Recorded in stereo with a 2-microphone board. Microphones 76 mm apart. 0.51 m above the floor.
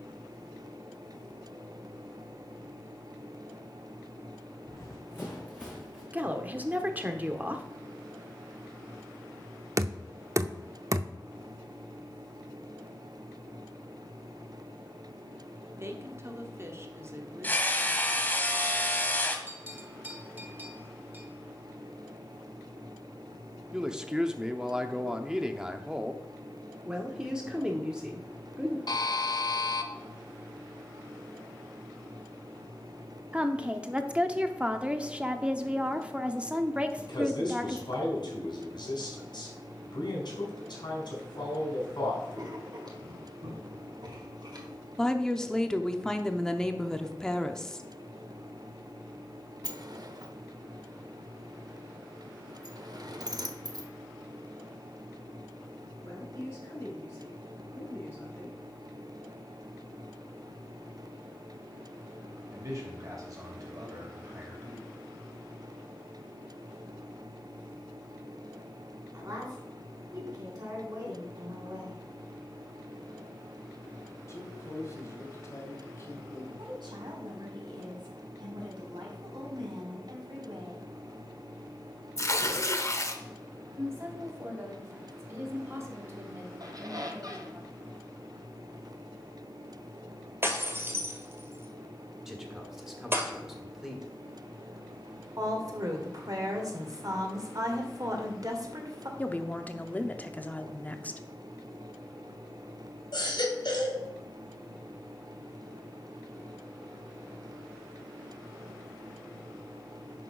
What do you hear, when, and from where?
4.7 s running footsteps: 40° left (ahead or behind), 1.9 m; by 6.0 s 10° left (ahead or behind), 2.5 m
6.1 s a woman speaking: 20° right (ahead or behind), 0.9 m
9.8 s knocking: 40° right (ahead or behind), 0.6 m
15.8 s a woman speaking: 35° right (ahead or behind), 1.1 m
17.4 s hammering: 20° left (ahead or behind), 1.4 m
19.5 s a bell: 25° right (ahead or behind), 1.2 m
23.7 s a man speaking: 10° right (ahead or behind), 0.7 m
26.9 s a woman speaking: 10° right (ahead or behind), 1.1 m
28.9 s a buzzer: 60° left (ahead or behind), 0.8 m
33.3 s a woman speaking: 15° right (ahead or behind), 0.7 m
37.0 s a man speaking: 65° left (ahead or behind), 4.5 m
42.4 s writing: 60° right (ahead or behind), 1.6 m
45.0 s a woman speaking: 10° left (ahead or behind), 0.6 m
49.6 s a sliding door: 60° right (ahead or behind), 0.7 m
56.0 s a woman speaking: 40° left (ahead or behind), 4.5 m
62.5 s a man speaking: 45° right (ahead or behind), 3 m
69.1 s a woman speaking: 55° right (ahead or behind), 4 m
74.3 s a man speaking: 40° left (ahead or behind), 1.9 m
76.6 s a woman speaking: 75° right (ahead or behind), 3.5 m
82.2 s tearing paper: 40° left (ahead or behind), 0.8 m
83.8 s a woman speaking: 35° right (ahead or behind), 2.5 m
86.6 s a squeak: 55° right (ahead or behind), 1.1 m
90.4 s breaking glass: 30° right (ahead or behind), 2.0 m
92.2 s a man speaking: 5° right (ahead or behind), 1.7 m
95.4 s a woman speaking: 50° right (ahead or behind), 1.9 m
99.2 s a woman speaking: 20° left (ahead or behind), 0.7 m
103.1 s a baby crying: 75° left (ahead or behind), 2 m